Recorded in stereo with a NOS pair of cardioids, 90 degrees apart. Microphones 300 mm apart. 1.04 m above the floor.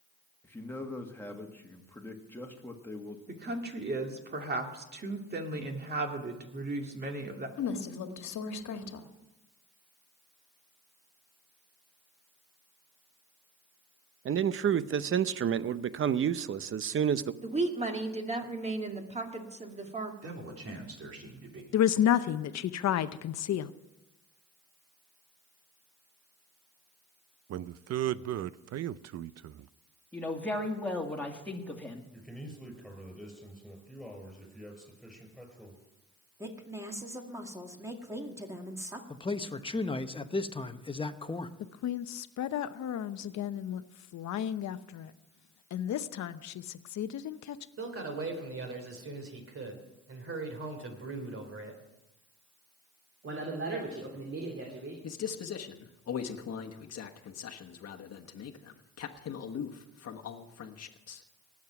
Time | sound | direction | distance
0.4 | a man speaking | 10° left | 1.9 m
3.3 | a woman speaking | 35° right | 2.5 m
7.6 | a woman speaking | 65° left | 1.6 m
14.2 | a man speaking | 45° right | 0.7 m
17.4 | a woman speaking | 20° right | 2 m
20.2 | a man speaking | 50° right | 3.5 m
21.7 | a woman speaking | 60° left | 0.7 m
27.5 | a man speaking | 55° right | 0.6 m
30.1 | a woman speaking | 5° left | 2.5 m
32.1 | a man speaking | straight ahead | 6 m
36.4 | a woman speaking | 10° right | 2 m
39.1 | a man speaking | 15° left | 0.9 m
41.6 | a woman speaking | 65° left | 0.8 m
47.8 | a man speaking | 50° right | 3.5 m
53.2 | a man speaking | 40° right | 3 m
55.0 | a man speaking | 55° left | 1.3 m